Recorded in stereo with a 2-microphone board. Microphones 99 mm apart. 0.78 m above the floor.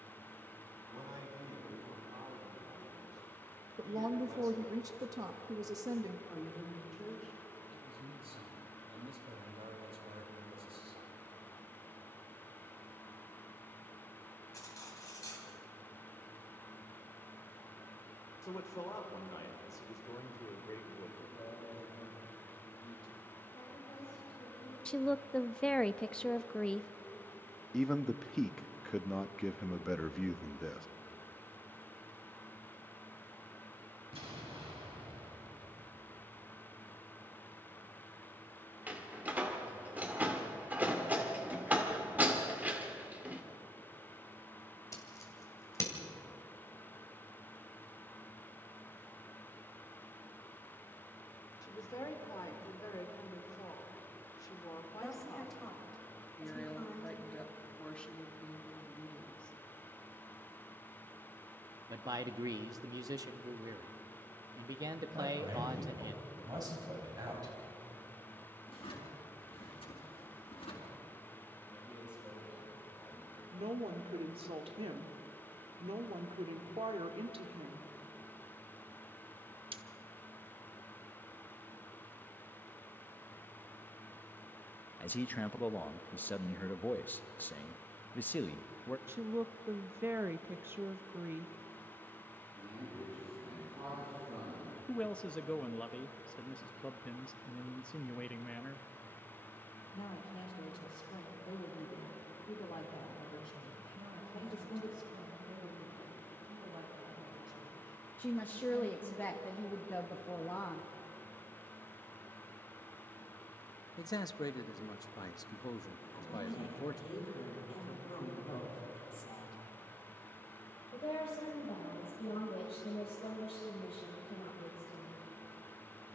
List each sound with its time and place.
0.9 s a man speaking: 45° right (ahead or behind), 6 m; by 4.8 s 40° right (ahead or behind), 3.5 m
3.8 s a woman speaking: 40° right (ahead or behind), 1.0 m
6.3 s a woman speaking: centre (ahead or behind), 2.5 m
7.7 s a man speaking: 80° right, 3.5 m
14.5 s cutlery clinking: 35° left (ahead or behind), 3.5 m
18.4 s a man speaking: 35° left (ahead or behind), 2.5 m
21.2 s a man speaking: 55° left (ahead or behind), 8.5 m
23.5 s a woman speaking: 65° left (ahead or behind), 7 m
24.9 s a woman speaking: 10° left (ahead or behind), 0.5 m
27.7 s a man speaking: 5° left (ahead or behind), 0.7 m
34.1 s an explosion: 75° right (ahead or behind), 4.5 m
38.9 s a door slam: 15° right (ahead or behind), 1.9 m
44.9 s scissors: 35° left (ahead or behind), 3 m
51.6 s a woman speaking: 40° left (ahead or behind), 2.5 m
55.0 s a woman speaking: centre (ahead or behind), 4.5 m
56.4 s a woman speaking: 10° left (ahead or behind), 1.7 m
61.9 s a man speaking: 40° right (ahead or behind), 0.9 m
65.1 s a man speaking: 45° right (ahead or behind), 5 m
68.7 s a drawer: 75° left (ahead or behind), 4.5 m
71.7 s a man speaking: 10° right (ahead or behind), 6 m
73.5 s a woman speaking: 70° right (ahead or behind), 1.6 m
79.7 s cutlery clinking: 65° right (ahead or behind), 0.8 m
85.0 s a man speaking: 20° left (ahead or behind), 0.5 m
89.1 s a woman speaking: 25° right (ahead or behind), 0.6 m
92.5 s a man speaking: 40° right (ahead or behind), 9.5 m
94.9 s a man speaking: 10° left (ahead or behind), 0.6 m
99.9 s a woman speaking: 60° left (ahead or behind), 2.5 m
104.0 s a woman speaking: 60° right (ahead or behind), 6.5 m
108.2 s a woman speaking: 20° left (ahead or behind), 1.1 m
114.0 s a man speaking: 40° left (ahead or behind), 0.7 m
116.0 s a woman speaking: 60° left (ahead or behind), 7.5 m
120.9 s a woman speaking: 75° left (ahead or behind), 3 m